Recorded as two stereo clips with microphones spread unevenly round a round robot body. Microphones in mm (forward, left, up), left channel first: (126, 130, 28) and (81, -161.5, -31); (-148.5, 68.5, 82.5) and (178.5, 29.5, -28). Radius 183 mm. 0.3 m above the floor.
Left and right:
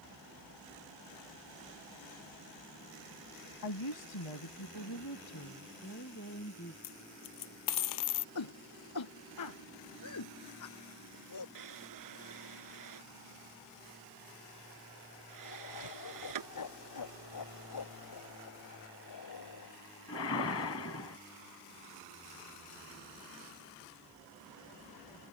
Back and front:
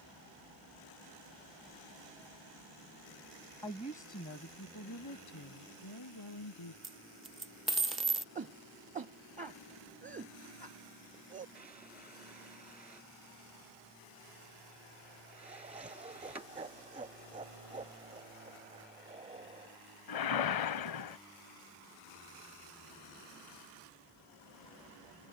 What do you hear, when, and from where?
3.6 s a woman speaking: 85° left; by 6.7 s 145° left
6.8 s a dropped coin: 65° left
8.3 s a shout: 55° left
11.6 s a drawer: 90° right
15.4 s laughter: 65° left
20.1 s a whoosh: 140° left